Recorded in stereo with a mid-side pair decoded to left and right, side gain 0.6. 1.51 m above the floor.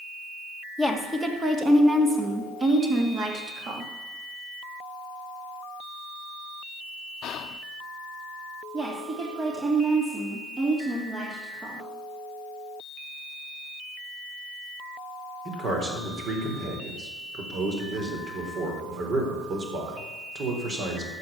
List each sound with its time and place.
0.8 s a woman speaking: 10° right, 2 m; by 3.9 s 45° right, 3 m
7.2 s whispering: 55° left, 0.7 m
8.7 s a woman speaking: 30° right, 2.5 m
15.4 s a man speaking: 50° right, 4 m